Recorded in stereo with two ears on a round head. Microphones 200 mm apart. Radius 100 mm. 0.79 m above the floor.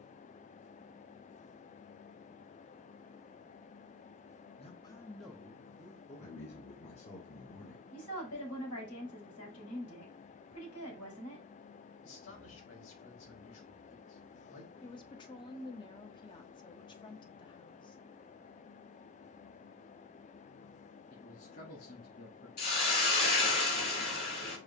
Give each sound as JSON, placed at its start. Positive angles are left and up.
{"t": 4.6, "sound": "a man speaking", "side_deg": 30, "distance_m": 0.7}
{"t": 6.1, "sound": "a man speaking", "side_deg": 30, "distance_m": 1.0}
{"t": 7.9, "sound": "a woman speaking", "side_deg": 75, "distance_m": 3.5}
{"t": 12.0, "sound": "a man speaking", "side_deg": 65, "distance_m": 1.5}
{"t": 14.8, "sound": "a woman speaking", "side_deg": 20, "distance_m": 0.6}
{"t": 21.1, "sound": "a man speaking", "side_deg": 45, "distance_m": 1.7}
{"t": 22.6, "sound": "a hiss", "side_deg": 45, "distance_m": 1.6}